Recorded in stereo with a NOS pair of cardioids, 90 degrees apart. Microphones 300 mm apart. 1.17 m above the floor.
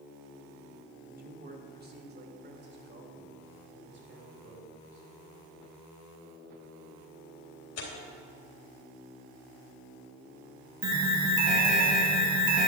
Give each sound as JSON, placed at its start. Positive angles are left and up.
{"t": 1.1, "sound": "a man speaking", "azimuth_deg": -30, "distance_m": 2.5}
{"t": 7.8, "sound": "tearing paper", "azimuth_deg": 60, "distance_m": 3.5}
{"t": 10.8, "sound": "an alarm", "azimuth_deg": -65, "distance_m": 2.5}